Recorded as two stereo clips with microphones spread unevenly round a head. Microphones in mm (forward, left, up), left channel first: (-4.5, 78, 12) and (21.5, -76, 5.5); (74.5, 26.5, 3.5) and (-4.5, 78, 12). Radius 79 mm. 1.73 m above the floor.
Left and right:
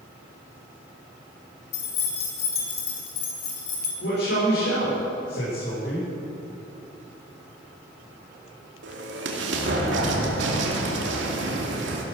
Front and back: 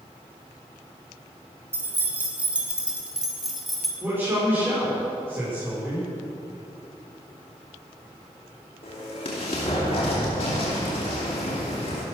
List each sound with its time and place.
1.7 s keys jangling: 85° left, 2.5 m; by 3.9 s 55° left, 4 m
4.0 s a man speaking: 80° left, 6 m
8.8 s an explosion: 85° right, 2.5 m